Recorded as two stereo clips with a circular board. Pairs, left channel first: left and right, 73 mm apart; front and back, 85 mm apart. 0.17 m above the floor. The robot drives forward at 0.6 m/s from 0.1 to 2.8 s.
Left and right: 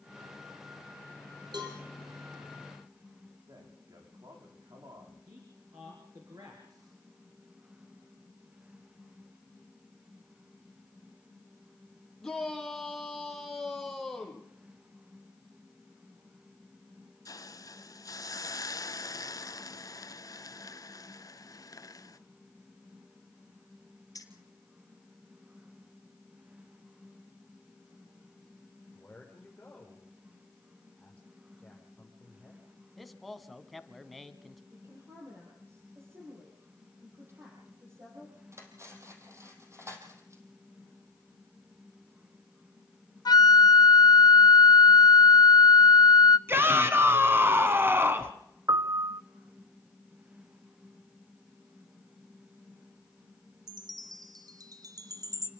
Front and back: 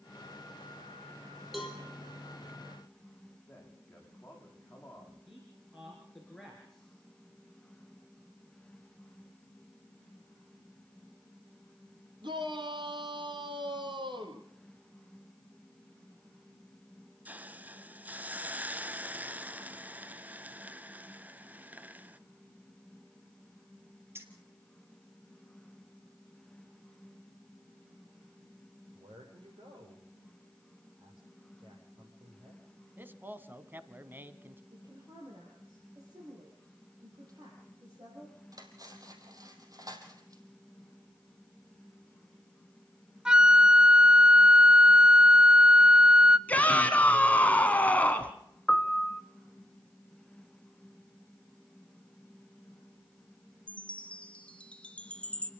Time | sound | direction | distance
1.5 | a cowbell | 90° right | 5.5 m
3.5 | a man speaking | 70° right | 8.5 m
5.3 | a man speaking | 85° right | 3.5 m
12.2 | a shout | 175° left | 4.5 m
17.2 | a hiss | 115° left | 0.7 m
24.1 | keys jangling | 120° left | 3 m
28.9 | a man speaking | 170° left | 7 m
33.0 | a man speaking | straight behind | 1.1 m
34.7 | a woman speaking | 140° right | 6 m
38.5 | cutlery clinking | 135° right | 3.5 m
43.2 | a flute | 100° left | 0.5 m
46.5 | a shout | 60° right | 1.2 m
48.7 | a piano | 80° right | 0.8 m
53.7 | a chime | 75° right | 1.2 m